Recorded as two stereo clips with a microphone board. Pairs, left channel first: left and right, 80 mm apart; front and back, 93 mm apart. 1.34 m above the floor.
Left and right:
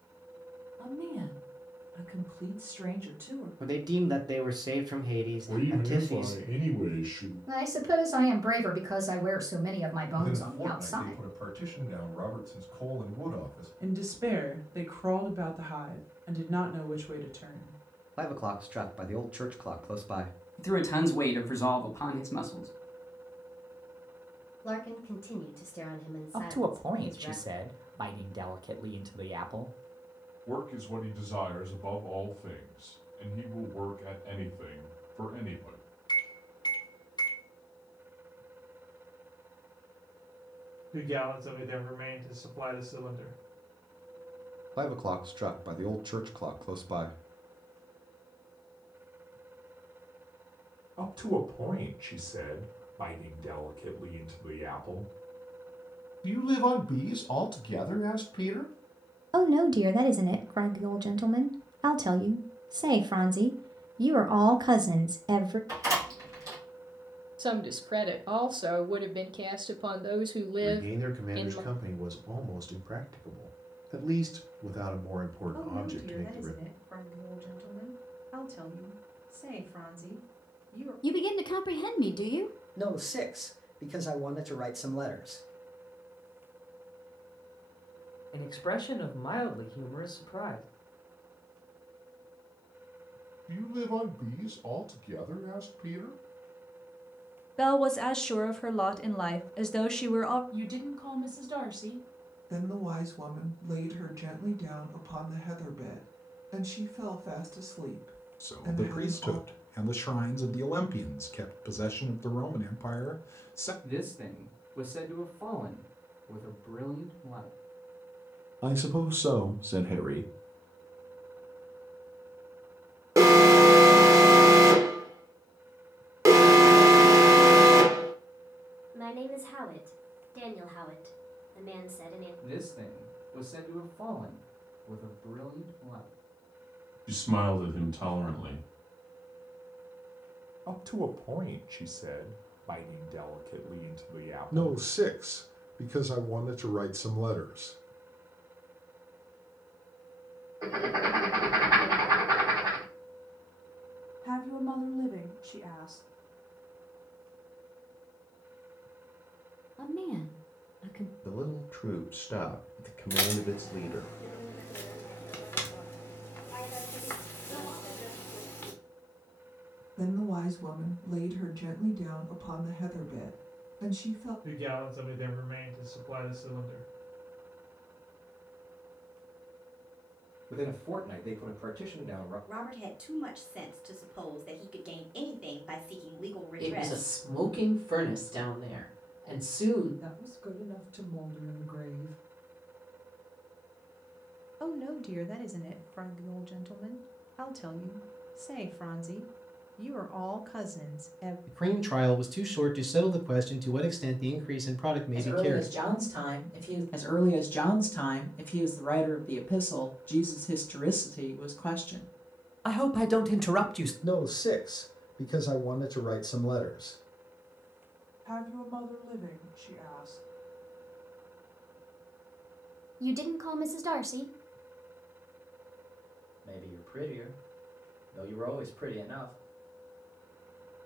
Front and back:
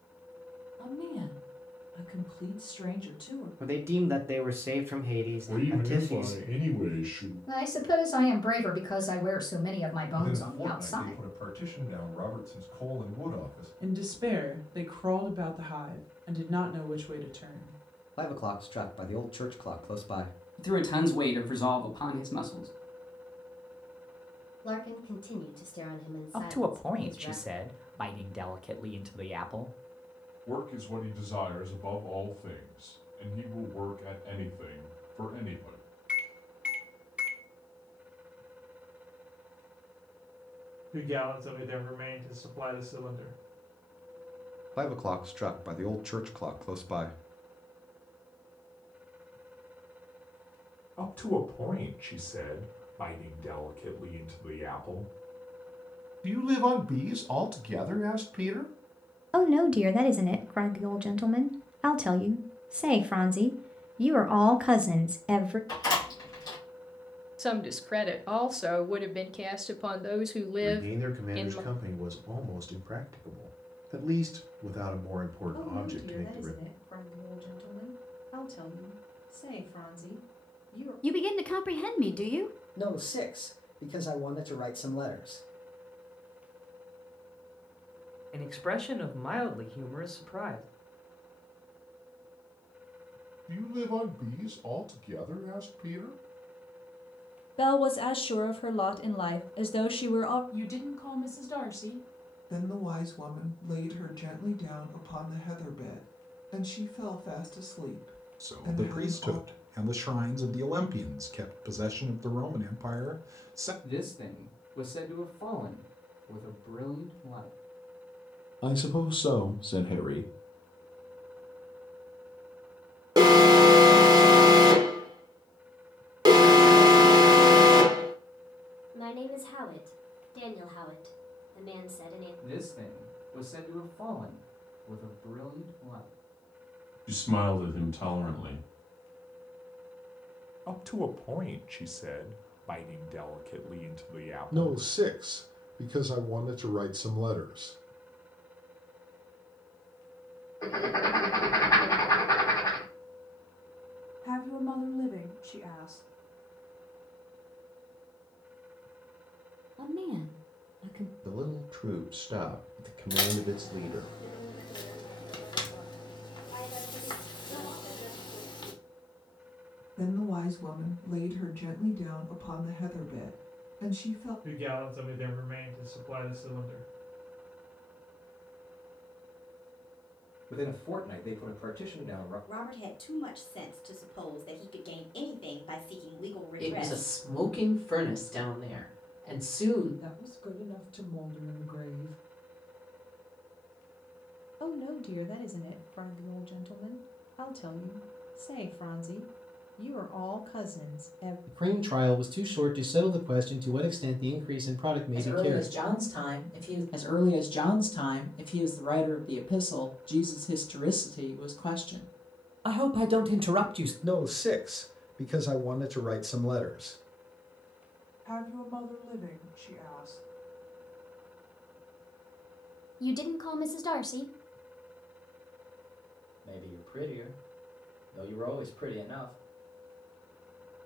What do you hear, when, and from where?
0.8 s a woman speaking: 30° right, 1.8 m
3.6 s a man speaking: 120° right, 1.0 m
5.5 s a man speaking: 100° right, 1.6 m
7.5 s a woman speaking: 45° right, 1.2 m
10.2 s a man speaking: 50° right, 3 m
13.8 s a woman speaking: 140° right, 1.2 m
18.2 s a man speaking: 15° right, 0.9 m
20.6 s a man speaking: 40° left, 0.9 m
24.6 s a woman speaking: 15° left, 1.1 m
26.3 s a man speaking: 100° right, 0.7 m
30.5 s a man speaking: 60° right, 1.7 m
36.1 s a microwave: 100° left, 0.6 m
40.9 s a man speaking: 125° right, 0.9 m
44.8 s a man speaking: 100° right, 0.7 m
51.0 s a man speaking: 75° right, 1.8 m
56.2 s a man speaking: 105° left, 1.0 m
59.3 s a woman speaking: 105° right, 0.5 m
65.7 s a door slam: 45° right, 2 m
67.4 s a woman speaking: 95° right, 0.6 m
70.6 s a man speaking: 130° right, 0.9 m
75.5 s a woman speaking: 25° right, 1.6 m
81.0 s a woman speaking: 75° left, 0.6 m
82.8 s a man speaking: 5° right, 1.0 m
88.3 s a man speaking: 85° left, 0.7 m
93.5 s a man speaking: 130° right, 1.7 m
97.6 s a woman speaking: 5° left, 0.6 m
100.5 s a woman speaking: 55° right, 1.2 m
102.5 s a woman speaking: 40° right, 1.1 m
108.4 s a man speaking: 135° left, 0.6 m
113.8 s a man speaking: 20° right, 1.8 m
118.6 s a man speaking: 30° right, 0.8 m
123.2 s an alarm: 135° right, 0.8 m
128.9 s a woman speaking: 20° right, 1.6 m
132.4 s a man speaking: 70° right, 1.6 m
137.1 s a man speaking: 60° right, 2.5 m
140.7 s a man speaking: 95° right, 0.6 m
144.5 s a man speaking: 145° right, 0.7 m
150.6 s writing: 50° right, 3 m
154.2 s a woman speaking: 60° right, 1.5 m
159.8 s a woman speaking: 170° left, 0.5 m
161.2 s a man speaking: 150° left, 0.6 m
163.1 s dishes clattering: 30° left, 0.8 m
170.0 s a woman speaking: 65° right, 2.5 m
174.4 s a man speaking: 115° right, 1.5 m
180.5 s a man speaking: 60° right, 1.4 m
182.5 s a woman speaking: 15° right, 1.3 m
186.6 s a woman speaking: 75° right, 1.7 m
190.0 s a woman speaking: 25° right, 1.4 m
194.6 s a woman speaking: straight ahead, 0.8 m
201.5 s a man speaking: 175° right, 0.9 m
205.1 s a woman speaking: 45° right, 2.5 m
206.9 s a woman speaking: 20° left, 1.1 m
212.7 s a man speaking: 175° left, 0.6 m
214.0 s a man speaking: 90° left, 0.9 m
218.2 s a woman speaking: 60° right, 2.5 m
223.0 s a woman speaking: 45° right, 0.6 m
226.4 s a man speaking: 35° right, 2 m